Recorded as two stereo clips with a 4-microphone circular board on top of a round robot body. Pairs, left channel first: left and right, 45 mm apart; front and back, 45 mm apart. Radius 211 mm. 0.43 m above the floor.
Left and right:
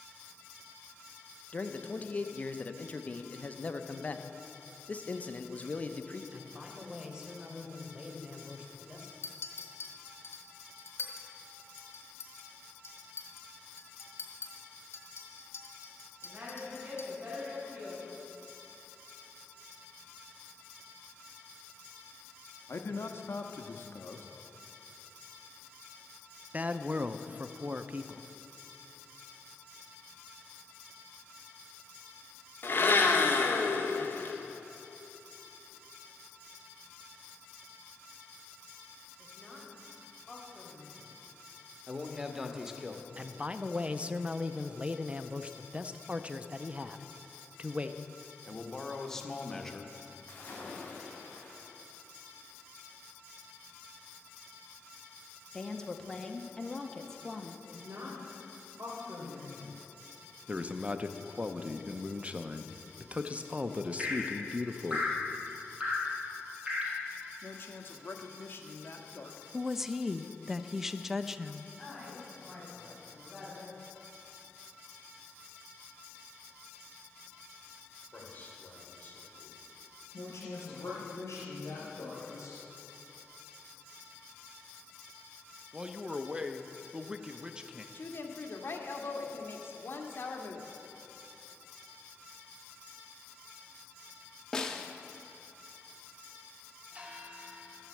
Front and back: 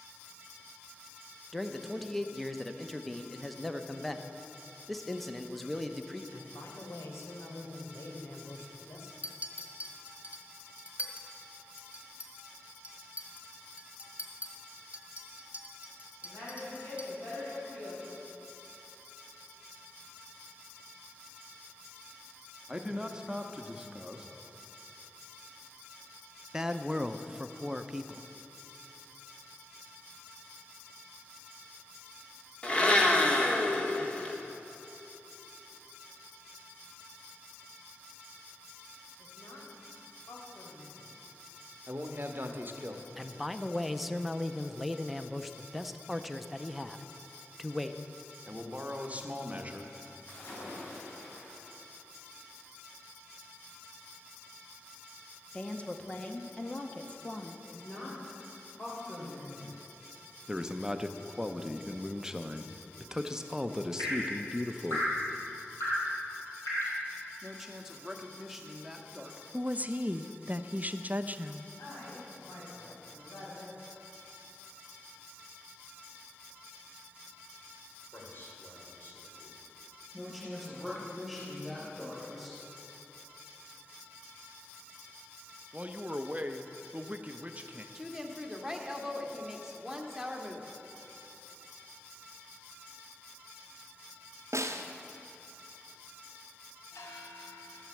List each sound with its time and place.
1.5 s a man speaking: 85° left, 1.0 m
6.3 s a man speaking: 15° right, 2 m
9.2 s a clink: 115° left, 1.6 m
16.2 s a woman speaking: 25° right, 4.5 m
22.7 s a man speaking: 110° left, 1.1 m
26.5 s a man speaking: 110° right, 0.8 m
32.6 s a blender: 65° left, 1.8 m
39.2 s a woman speaking: 10° left, 3 m
41.9 s a man speaking: 165° right, 1.4 m
43.2 s a man speaking: 95° right, 0.8 m
48.5 s a man speaking: 165° left, 1.5 m
50.3 s a splash: 35° left, 5 m
55.5 s a woman speaking: 30° left, 1.4 m
57.7 s a woman speaking: 60° right, 2 m
60.5 s a man speaking: 115° right, 0.9 m
64.0 s dripping: 20° right, 2.5 m
67.4 s a woman speaking: 100° left, 1.6 m
69.5 s a woman speaking: 165° right, 0.8 m
71.8 s a man speaking: 5° left, 5.5 m
78.1 s a man speaking: 40° left, 2.5 m
80.1 s a woman speaking: 90° left, 4 m
85.7 s a man speaking: 145° right, 0.8 m
88.0 s a woman speaking: 100° left, 1.8 m
94.5 s a snare drum: 170° left, 0.7 m
96.9 s a bell: 25° right, 1.0 m